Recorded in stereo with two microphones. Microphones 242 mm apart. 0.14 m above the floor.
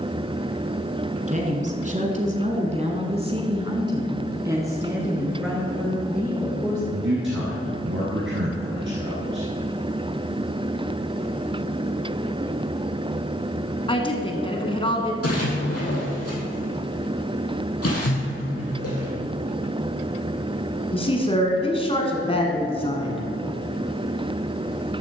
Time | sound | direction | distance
1.3 | a woman speaking | 30° right (ahead or behind) | 1.5 m
6.9 | a man speaking | 55° right (ahead or behind) | 1.8 m
13.9 | a woman speaking | 20° left (ahead or behind) | 1.1 m
15.2 | a splash | 75° left (ahead or behind) | 3 m
20.9 | a man speaking | 25° left (ahead or behind) | 1.4 m